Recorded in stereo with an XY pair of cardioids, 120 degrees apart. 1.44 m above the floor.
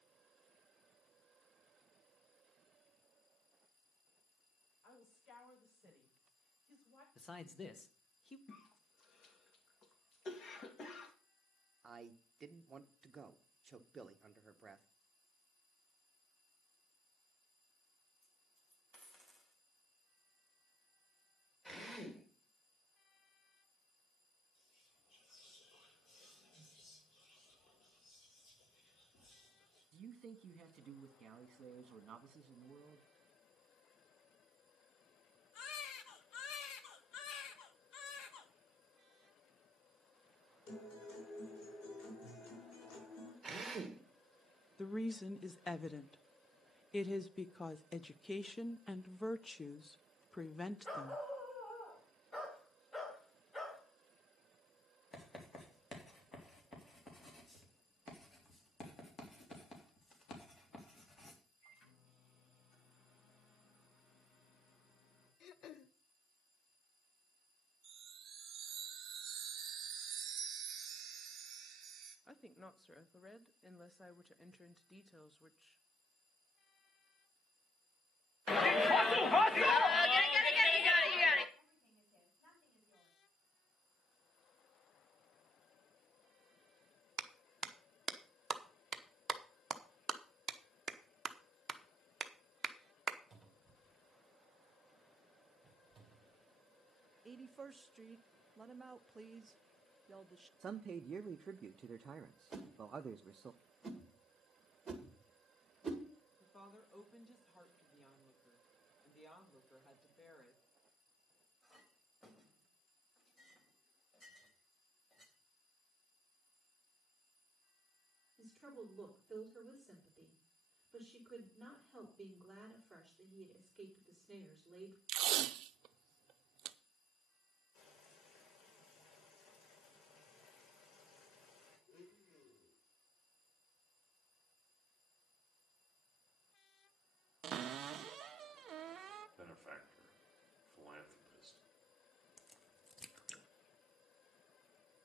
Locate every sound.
4.8 s a woman speaking: 45° left, 7.5 m
7.2 s a man speaking: 25° left, 1.5 m
8.5 s a cough: 45° left, 2 m
11.8 s a man speaking: 30° right, 1.1 m
18.2 s a dropped coin: 20° left, 3.5 m
21.6 s a drill: 15° left, 3 m
24.6 s whispering: 60° left, 4.5 m
29.9 s a man speaking: 45° right, 1.8 m
35.5 s a baby crying: 65° left, 1.1 m
40.7 s a guitar: 65° left, 5.5 m
43.4 s a drill: 30° right, 1.6 m
44.8 s a woman speaking: 15° left, 0.5 m
50.9 s a dog barking: 15° left, 3.5 m
55.1 s writing: 30° left, 3.5 m
61.6 s a microwave: 55° left, 7 m
65.4 s throat clearing: 55° left, 0.6 m
67.8 s a chime: 50° right, 1.4 m
72.3 s a woman speaking: 10° left, 0.9 m
78.5 s a shout: 25° left, 1.4 m
81.5 s a woman speaking: 25° left, 7 m
87.2 s a clap: 30° right, 0.9 m
93.3 s a cupboard door: 20° right, 3 m
97.2 s a woman speaking: 25° right, 0.6 m
100.6 s a man speaking: 35° right, 0.5 m
102.5 s a whoosh: 30° right, 1.9 m
106.4 s a woman speaking: 20° left, 2.5 m
111.6 s a clink: 15° left, 4 m
118.4 s a woman speaking: 15° right, 4 m
125.1 s tape being pulled: 65° right, 0.5 m
127.8 s boiling: 70° left, 4 m
131.9 s a blender: 60° left, 3.5 m
137.4 s a cupboard door: 50° right, 0.5 m
139.4 s a man speaking: 10° right, 3 m
142.4 s a crack: 10° left, 0.9 m